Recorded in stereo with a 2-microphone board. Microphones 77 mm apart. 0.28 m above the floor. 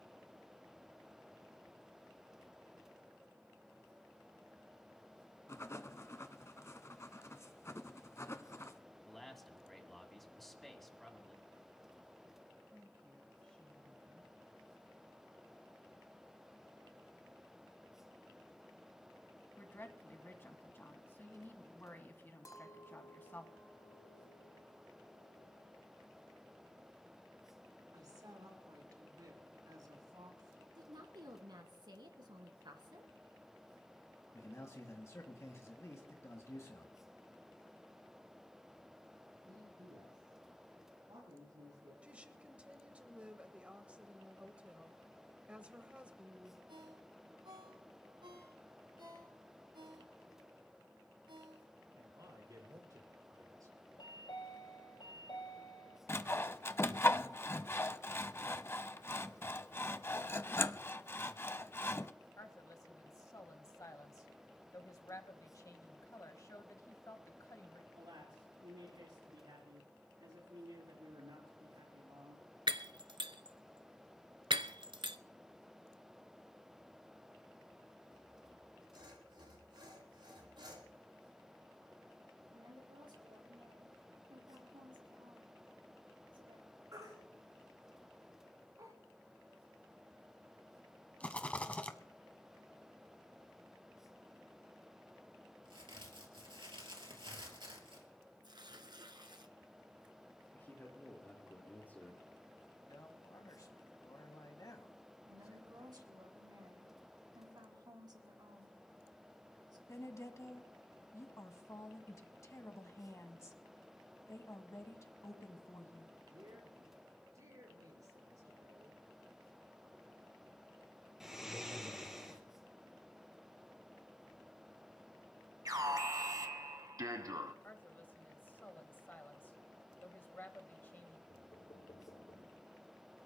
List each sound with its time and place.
5.5 s writing: 35° left (ahead or behind), 0.9 m
9.1 s a man speaking: centre (ahead or behind), 2.5 m
12.7 s a woman speaking: centre (ahead or behind), 7 m
19.6 s a woman speaking: 25° left (ahead or behind), 2 m
22.4 s a clink: 45° left (ahead or behind), 1.2 m
27.9 s a woman speaking: 50° right (ahead or behind), 3 m
30.8 s a woman speaking: 60° right (ahead or behind), 2.5 m
34.3 s a man speaking: 35° left (ahead or behind), 2 m
39.5 s a man speaking: 55° right (ahead or behind), 10 m
42.0 s a woman speaking: 15° right (ahead or behind), 1.3 m
46.7 s a ringtone: 75° right (ahead or behind), 6.5 m
52.0 s a man speaking: 45° right (ahead or behind), 6 m
54.0 s a chime: 75° left (ahead or behind), 4.5 m
56.1 s sawing: 30° left (ahead or behind), 0.6 m
62.4 s a woman speaking: 45° left (ahead or behind), 1.5 m
67.9 s a man speaking: 70° right (ahead or behind), 4 m
72.7 s breaking glass: 75° right (ahead or behind), 0.9 m
78.1 s sawing: 70° right (ahead or behind), 7.5 m
82.5 s a woman speaking: 80° right, 6 m
86.9 s a baby crying: 45° right (ahead or behind), 10 m
91.2 s a rattle: 15° left (ahead or behind), 1.1 m
95.6 s a crack: 80° right, 4 m
98.4 s tearing paper: 65° right (ahead or behind), 1.1 m
100.5 s a man speaking: 25° left (ahead or behind), 5.5 m
102.9 s a man speaking: 50° left (ahead or behind), 2 m
105.3 s a woman speaking: 60° right (ahead or behind), 3 m
109.9 s a woman speaking: 40° left (ahead or behind), 1.9 m
116.3 s a woman speaking: 45° right (ahead or behind), 5 m
121.2 s snoring: 5° right (ahead or behind), 3 m
125.7 s an alarm: 50° right (ahead or behind), 1.4 m
127.6 s a woman speaking: 25° left (ahead or behind), 1.3 m
131.3 s knocking: 60° left (ahead or behind), 9 m